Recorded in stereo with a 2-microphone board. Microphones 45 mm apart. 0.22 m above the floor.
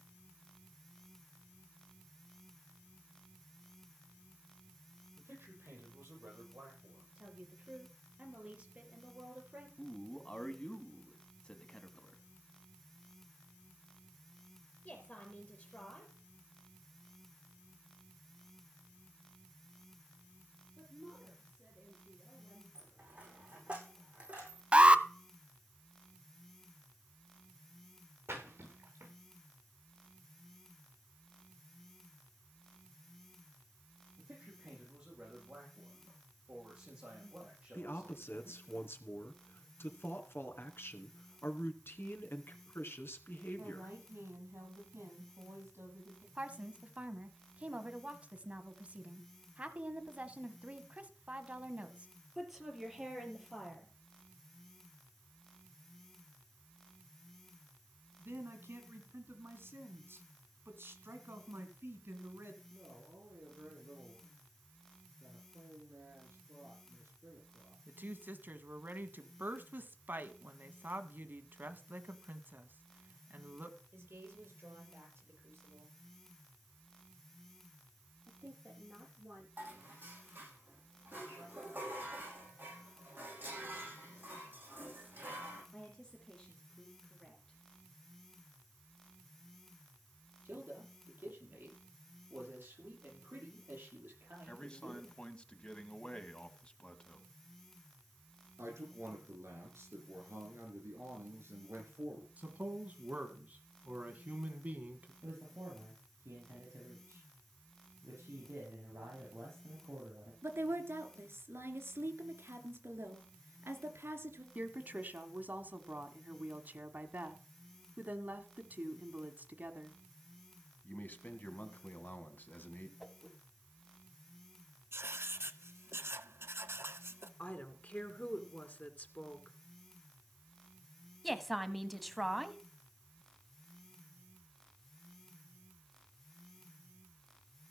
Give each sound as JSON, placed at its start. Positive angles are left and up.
{"t": 5.2, "sound": "a man speaking", "side_deg": -55, "distance_m": 7.5}
{"t": 7.2, "sound": "a woman speaking", "side_deg": -25, "distance_m": 4.5}
{"t": 9.8, "sound": "a man speaking", "side_deg": 20, "distance_m": 1.5}
{"t": 14.8, "sound": "a woman speaking", "side_deg": 30, "distance_m": 4.5}
{"t": 20.8, "sound": "a woman speaking", "side_deg": -25, "distance_m": 5.0}
{"t": 22.8, "sound": "a dropped coin", "side_deg": -30, "distance_m": 8.0}
{"t": 24.7, "sound": "an alarm", "side_deg": -25, "distance_m": 0.8}
{"t": 28.3, "sound": "a splash", "side_deg": -55, "distance_m": 5.5}
{"t": 34.2, "sound": "a man speaking", "side_deg": -25, "distance_m": 7.5}
{"t": 37.7, "sound": "a man speaking", "side_deg": 60, "distance_m": 2.5}
{"t": 43.6, "sound": "a woman speaking", "side_deg": -60, "distance_m": 7.0}
{"t": 46.4, "sound": "a woman speaking", "side_deg": -25, "distance_m": 1.2}
{"t": 52.4, "sound": "a woman speaking", "side_deg": -5, "distance_m": 4.5}
{"t": 58.2, "sound": "a man speaking", "side_deg": -55, "distance_m": 2.5}
{"t": 62.7, "sound": "a man speaking", "side_deg": -65, "distance_m": 7.0}
{"t": 67.9, "sound": "a woman speaking", "side_deg": -45, "distance_m": 1.3}
{"t": 73.9, "sound": "a woman speaking", "side_deg": -55, "distance_m": 5.5}
{"t": 78.3, "sound": "a woman speaking", "side_deg": -35, "distance_m": 9.5}
{"t": 79.6, "sound": "dishes clattering", "side_deg": -40, "distance_m": 8.5}
{"t": 85.7, "sound": "a woman speaking", "side_deg": 15, "distance_m": 3.5}
{"t": 90.5, "sound": "a man speaking", "side_deg": -45, "distance_m": 6.5}
{"t": 94.5, "sound": "a man speaking", "side_deg": 25, "distance_m": 1.5}
{"t": 98.6, "sound": "a man speaking", "side_deg": -65, "distance_m": 9.0}
{"t": 102.4, "sound": "a man speaking", "side_deg": -35, "distance_m": 1.9}
{"t": 105.2, "sound": "a man speaking", "side_deg": -65, "distance_m": 5.0}
{"t": 110.4, "sound": "a woman speaking", "side_deg": -60, "distance_m": 2.5}
{"t": 114.5, "sound": "a woman speaking", "side_deg": -40, "distance_m": 1.3}
{"t": 120.8, "sound": "a man speaking", "side_deg": 45, "distance_m": 2.0}
{"t": 123.0, "sound": "a whoosh", "side_deg": 5, "distance_m": 1.3}
{"t": 124.9, "sound": "writing", "side_deg": -65, "distance_m": 0.8}
{"t": 127.4, "sound": "a woman speaking", "side_deg": 35, "distance_m": 2.5}
{"t": 131.2, "sound": "a woman speaking", "side_deg": 0, "distance_m": 1.1}